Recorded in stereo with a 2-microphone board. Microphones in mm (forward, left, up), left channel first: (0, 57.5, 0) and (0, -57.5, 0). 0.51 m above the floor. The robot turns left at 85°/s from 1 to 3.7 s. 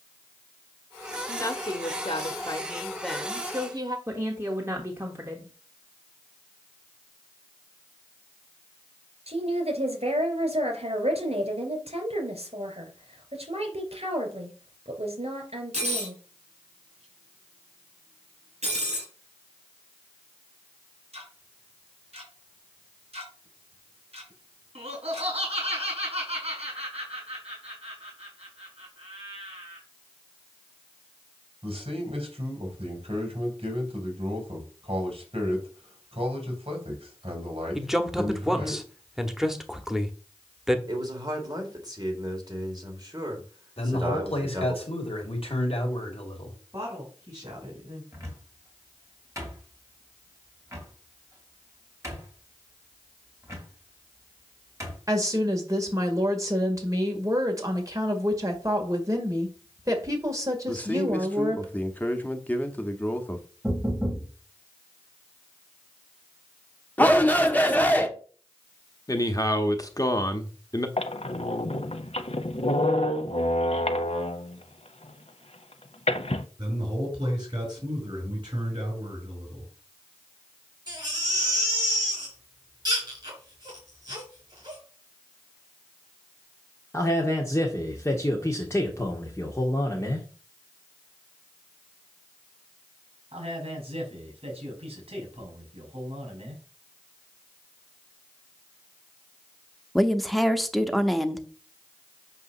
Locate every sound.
1.3 s a woman speaking: 150° left, 0.9 m; by 4.0 s 55° right, 0.9 m
4.1 s a woman speaking: 25° right (ahead or behind), 1.2 m
9.3 s a woman speaking: 60° right (ahead or behind), 3 m
15.7 s cutlery clinking: 70° right (ahead or behind), 4 m
21.1 s ticking: 60° right (ahead or behind), 4 m
24.8 s laughter: 60° right (ahead or behind), 5 m
31.6 s a man speaking: 55° right (ahead or behind), 3 m
37.8 s a man speaking: 5° right (ahead or behind), 1.0 m
40.9 s a man speaking: 35° right (ahead or behind), 2 m
43.8 s a man speaking: 60° left (ahead or behind), 2.5 m
46.7 s a woman speaking: 40° right (ahead or behind), 4 m
48.1 s a cupboard door: 25° right (ahead or behind), 2 m
55.1 s a woman speaking: 30° right (ahead or behind), 1.9 m
60.7 s a man speaking: 15° left (ahead or behind), 1.0 m
63.6 s knocking: 5° right (ahead or behind), 1.5 m
67.0 s a shout: 15° left (ahead or behind), 1.1 m
69.1 s a man speaking: 30° left (ahead or behind), 1.0 m
71.0 s a squeak: 65° left (ahead or behind), 0.6 m
76.6 s a man speaking: 40° right (ahead or behind), 5.5 m
80.9 s a baby crying: 40° right (ahead or behind), 4.5 m
86.9 s a man speaking: 25° left (ahead or behind), 1.2 m
93.3 s a man speaking: 55° right (ahead or behind), 4.5 m
100.0 s a woman speaking: centre (ahead or behind), 0.6 m